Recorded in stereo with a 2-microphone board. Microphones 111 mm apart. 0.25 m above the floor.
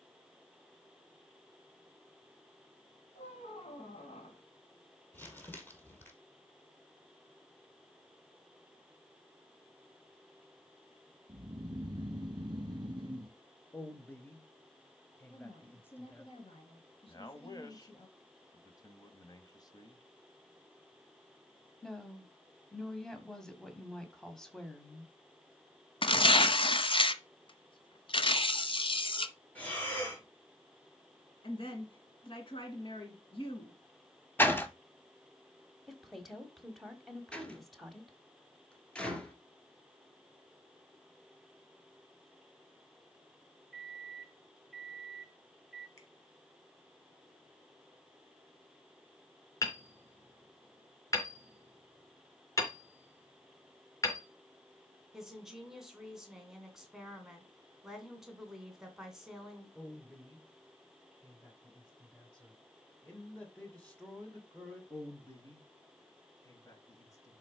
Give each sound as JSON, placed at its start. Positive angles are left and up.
{"t": 3.1, "sound": "a squeak", "side_deg": 85, "distance_m": 2.5}
{"t": 5.1, "sound": "crumpling", "side_deg": 20, "distance_m": 2.0}
{"t": 11.3, "sound": "snoring", "side_deg": -45, "distance_m": 0.6}
{"t": 13.7, "sound": "a man speaking", "side_deg": 20, "distance_m": 1.0}
{"t": 15.3, "sound": "a woman speaking", "side_deg": 60, "distance_m": 4.0}
{"t": 17.1, "sound": "a man speaking", "side_deg": 40, "distance_m": 1.3}
{"t": 21.8, "sound": "a woman speaking", "side_deg": 5, "distance_m": 1.4}
{"t": 26.0, "sound": "tearing paper", "side_deg": 55, "distance_m": 0.7}
{"t": 29.6, "sound": "breathing", "side_deg": 15, "distance_m": 3.5}
{"t": 31.4, "sound": "a woman speaking", "side_deg": 50, "distance_m": 3.0}
{"t": 34.4, "sound": "a door slam", "side_deg": 20, "distance_m": 1.2}
{"t": 35.9, "sound": "a woman speaking", "side_deg": 0, "distance_m": 1.5}
{"t": 37.3, "sound": "a door slam", "side_deg": 10, "distance_m": 2.5}
{"t": 43.7, "sound": "a microwave", "side_deg": -5, "distance_m": 1.7}
{"t": 46.0, "sound": "a finger snap", "side_deg": 30, "distance_m": 3.5}
{"t": 49.6, "sound": "hammering", "side_deg": 30, "distance_m": 3.5}
{"t": 55.1, "sound": "a woman speaking", "side_deg": -5, "distance_m": 2.0}
{"t": 59.8, "sound": "a man speaking", "side_deg": 10, "distance_m": 1.5}
{"t": 64.9, "sound": "a man speaking", "side_deg": 30, "distance_m": 3.0}